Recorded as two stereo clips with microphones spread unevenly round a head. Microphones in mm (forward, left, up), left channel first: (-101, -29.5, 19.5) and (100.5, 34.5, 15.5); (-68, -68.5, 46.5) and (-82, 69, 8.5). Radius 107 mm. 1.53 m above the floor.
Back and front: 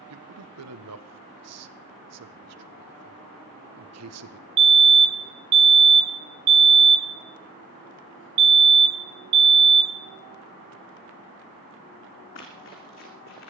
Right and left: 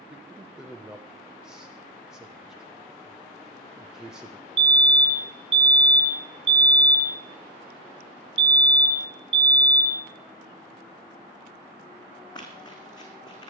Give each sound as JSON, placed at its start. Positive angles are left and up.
{"t": 0.1, "sound": "a man speaking", "azimuth_deg": 10, "distance_m": 1.3}
{"t": 4.6, "sound": "a fire alarm", "azimuth_deg": 50, "distance_m": 1.3}
{"t": 12.3, "sound": "running footsteps", "azimuth_deg": -135, "distance_m": 4.0}